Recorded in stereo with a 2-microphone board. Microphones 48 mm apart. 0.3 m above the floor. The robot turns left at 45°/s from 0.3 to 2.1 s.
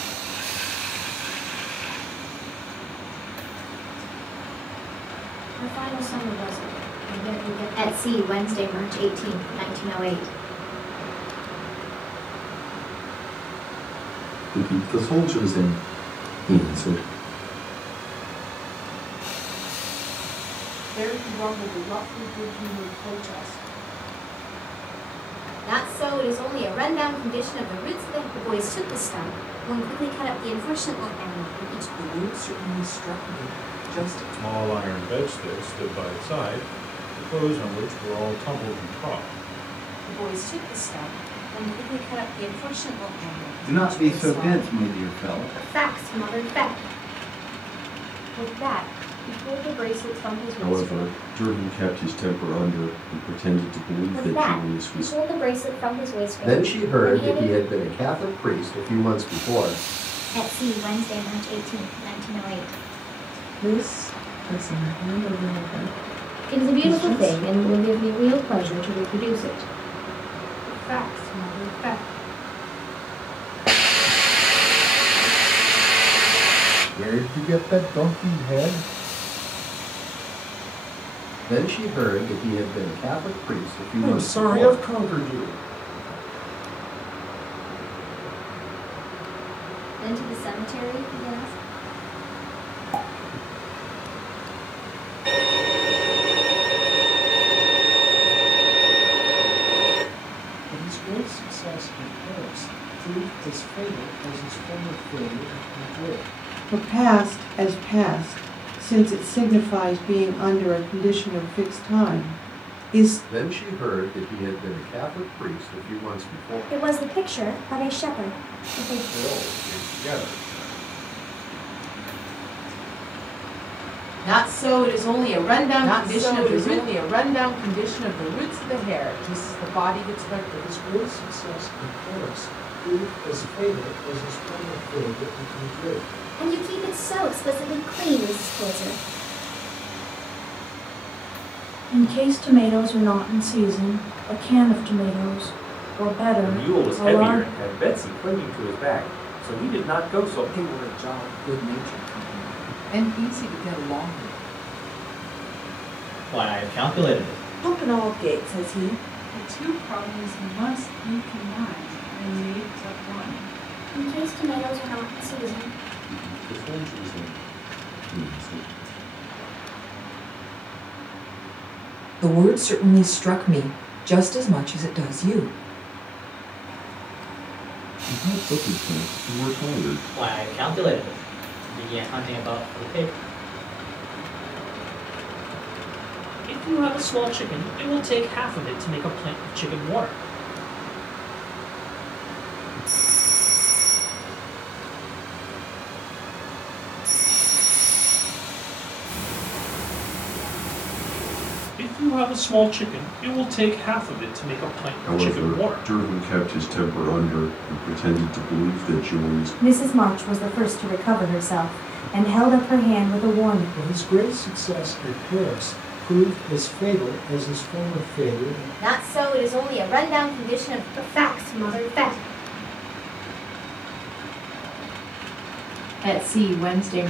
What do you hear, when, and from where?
5.6 s a woman speaking: 25° left (ahead or behind), 2.0 m
7.8 s a woman speaking: 25° left (ahead or behind), 2.0 m
14.5 s a man speaking: 15° right (ahead or behind), 1.4 m
20.9 s a woman speaking: 25° left (ahead or behind), 1.8 m
25.6 s a woman speaking: 35° right (ahead or behind), 1.1 m
28.4 s a woman speaking: 10° left (ahead or behind), 1.2 m
32.0 s a woman speaking: 25° left (ahead or behind), 1.8 m
34.3 s a man speaking: 5° right (ahead or behind), 1.1 m
40.1 s a woman speaking: 25° left (ahead or behind), 1.2 m
43.7 s a man speaking: 40° left (ahead or behind), 1.6 m
45.5 s a woman speaking: 5° right (ahead or behind), 2 m
48.4 s a woman speaking: 30° left (ahead or behind), 1.7 m
50.6 s a man speaking: 30° left (ahead or behind), 1.4 m
54.1 s a woman speaking: 25° left (ahead or behind), 1.0 m
56.4 s a man speaking: 5° left (ahead or behind), 2 m
60.3 s a woman speaking: 10° left (ahead or behind), 1.3 m
63.6 s a woman speaking: 20° right (ahead or behind), 1.0 m
66.5 s a woman speaking: 20° right (ahead or behind), 0.9 m
70.7 s a woman speaking: 30° left (ahead or behind), 1.4 m
73.7 s a hiss: 10° right (ahead or behind), 0.8 m
77.0 s a man speaking: 35° right (ahead or behind), 1.1 m
81.5 s a man speaking: 40° right (ahead or behind), 1.2 m
84.0 s a man speaking: 10° left (ahead or behind), 0.9 m
90.0 s a woman speaking: 10° left (ahead or behind), 2 m
92.9 s a pop: 85° right, 0.6 m
95.2 s a violin: 15° right (ahead or behind), 1.8 m
100.7 s a man speaking: 45° left (ahead or behind), 1.2 m
106.7 s a woman speaking: 15° right (ahead or behind), 1.1 m
113.3 s a man speaking: 25° right (ahead or behind), 1.0 m
116.7 s a woman speaking: 10° right (ahead or behind), 1.0 m
119.1 s a man speaking: 30° left (ahead or behind), 1.2 m
124.2 s a woman speaking: 35° left (ahead or behind), 1.5 m
125.8 s a woman speaking: 20° right (ahead or behind), 1.5 m
130.5 s a man speaking: 25° left (ahead or behind), 2 m
136.4 s a woman speaking: centre (ahead or behind), 1.7 m
141.9 s a woman speaking: 25° right (ahead or behind), 0.9 m
146.4 s a man speaking: 40° left (ahead or behind), 1.7 m
150.5 s a woman speaking: 40° left (ahead or behind), 1.5 m
156.3 s a man speaking: 25° left (ahead or behind), 1.1 m
157.6 s a woman speaking: 20° left (ahead or behind), 0.9 m
159.3 s a woman speaking: 5° left (ahead or behind), 1.9 m
163.9 s a woman speaking: 30° left (ahead or behind), 1.8 m
166.1 s a man speaking: centre (ahead or behind), 0.9 m
172.2 s a woman speaking: 10° right (ahead or behind), 1.1 m
178.1 s a man speaking: 15° right (ahead or behind), 1.2 m
180.2 s a man speaking: 25° right (ahead or behind), 1.5 m
186.5 s a man speaking: 20° right (ahead or behind), 1.1 m
192.9 s a doorbell: 5° right (ahead or behind), 2.5 m
199.1 s ticking: 40° left (ahead or behind), 1.8 m
201.8 s a man speaking: 15° right (ahead or behind), 1.0 m
205.1 s a man speaking: 10° left (ahead or behind), 2 m
209.6 s a woman speaking: 25° left (ahead or behind), 1.5 m
213.8 s a man speaking: 40° left (ahead or behind), 2.0 m
218.8 s a woman speaking: 45° right (ahead or behind), 1.7 m
221.0 s a woman speaking: 25° left (ahead or behind), 1.8 m
226.0 s a woman speaking: 25° right (ahead or behind), 1.5 m